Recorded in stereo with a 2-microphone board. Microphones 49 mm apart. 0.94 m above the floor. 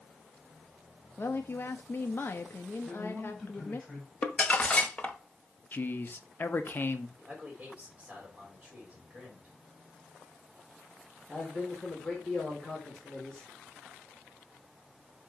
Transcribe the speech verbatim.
Well, if you ask me my opinion, I'd have to admit... Jeez, ever came... Ugly apes sat upon the trees and grinned. I've been with him a great deal on conference committees.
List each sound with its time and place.
1.2 s a woman speaking: 50° left (ahead or behind), 0.6 m
2.8 s a man speaking: 5° right (ahead or behind), 4.5 m
4.2 s crumpling: 25° left (ahead or behind), 0.7 m
5.7 s a man speaking: 45° left (ahead or behind), 0.7 m
7.2 s a man speaking: 30° right (ahead or behind), 3 m
11.3 s a man speaking: 15° left (ahead or behind), 1.5 m